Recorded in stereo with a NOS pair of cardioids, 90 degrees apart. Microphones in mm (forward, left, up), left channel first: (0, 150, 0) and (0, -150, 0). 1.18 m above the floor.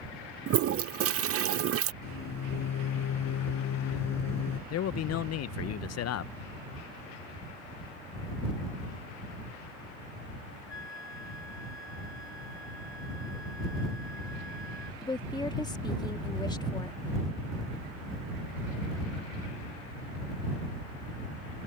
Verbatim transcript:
There will be no need for you to sit up. Both feared his speaking and wished for it.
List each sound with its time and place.
0.5 s a toilet flushing: 50° right
2.0 s a microwave: 60° left
4.7 s a man speaking: 60° left
10.7 s a flute: 40° left
15.0 s a woman speaking: 15° left